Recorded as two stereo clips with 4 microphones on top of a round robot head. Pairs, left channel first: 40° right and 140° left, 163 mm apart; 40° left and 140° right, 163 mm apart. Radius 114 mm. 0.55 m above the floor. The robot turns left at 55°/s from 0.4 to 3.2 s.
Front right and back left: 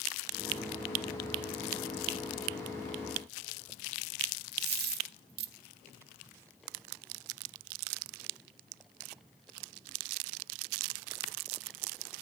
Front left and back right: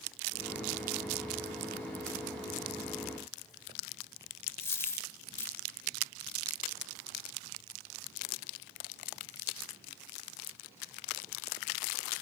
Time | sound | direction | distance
4.6 | a dropped coin | 115° left | 1.1 m